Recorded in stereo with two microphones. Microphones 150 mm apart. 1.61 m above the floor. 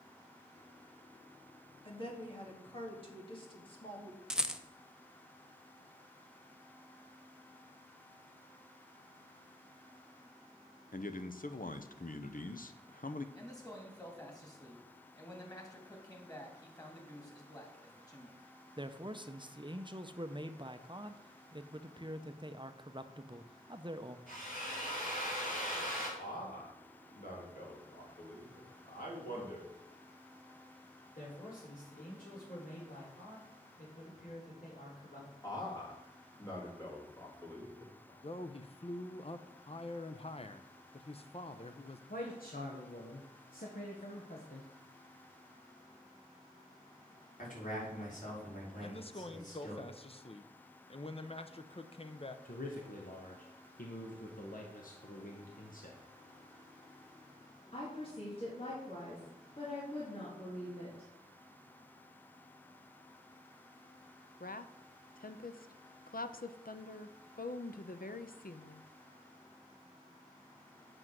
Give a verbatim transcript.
And then we had him carted to a distant small week. And yet in civilized communities, how many... And this going fell fast asleep, and when the master cook came back, he found the goose as black as the chimney. Therefore, since the angels were made by God, it would appear that they are corruptible of their own. Ah, now I felt not believe it. I wonder. Therefore, since the angels were made by God, it would appear that they are corruptible. Ah, now I felt not believe it. Though he flew up higher and higher, but his father, who was quite a charming woman, separated from her husband. After wrapping myself in my blankets, and this going fell fast asleep. And when the master cook came back, terrifically large, he moved with the lightness of a winged insect. I perceived it likewise, but I would not believe it. Wrath, tempest, claps of thunder, foam to the very ceiling.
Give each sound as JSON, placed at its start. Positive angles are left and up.
{"t": 1.9, "sound": "a woman speaking", "side_deg": 35, "distance_m": 2.0}
{"t": 4.3, "sound": "a rattle", "side_deg": -5, "distance_m": 0.6}
{"t": 10.9, "sound": "a man speaking", "side_deg": 65, "distance_m": 0.7}
{"t": 13.3, "sound": "a man speaking", "side_deg": 25, "distance_m": 2.5}
{"t": 18.8, "sound": "a man speaking", "side_deg": -30, "distance_m": 0.6}
{"t": 24.3, "sound": "a drill", "side_deg": 65, "distance_m": 6.0}
{"t": 26.2, "sound": "a man speaking", "side_deg": 75, "distance_m": 3.0}
{"t": 31.1, "sound": "a man speaking", "side_deg": 70, "distance_m": 4.5}
{"t": 35.4, "sound": "a man speaking", "side_deg": 25, "distance_m": 3.0}
{"t": 38.2, "sound": "a man speaking", "side_deg": 40, "distance_m": 0.6}
{"t": 42.1, "sound": "a man speaking", "side_deg": 75, "distance_m": 1.3}
{"t": 47.4, "sound": "a man speaking", "side_deg": 60, "distance_m": 4.0}
{"t": 48.8, "sound": "a man speaking", "side_deg": 40, "distance_m": 0.6}
{"t": 52.5, "sound": "a man speaking", "side_deg": 65, "distance_m": 1.3}
{"t": 57.7, "sound": "a woman speaking", "side_deg": 40, "distance_m": 2.5}
{"t": 64.4, "sound": "a woman speaking", "side_deg": 75, "distance_m": 0.6}